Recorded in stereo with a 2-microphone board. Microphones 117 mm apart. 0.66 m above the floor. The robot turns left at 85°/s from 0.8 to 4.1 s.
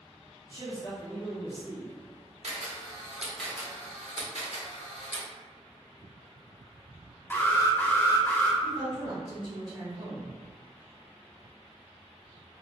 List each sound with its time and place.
0.5 s a man speaking: 50° left, 1.3 m; by 1.9 s 45° right, 1.3 m
2.4 s a camera shutter: 65° right (ahead or behind), 1.1 m; by 5.2 s 60° left (ahead or behind), 1.1 m
7.3 s an alarm: 20° left (ahead or behind), 0.6 m
8.6 s a woman speaking: 55° right (ahead or behind), 1.9 m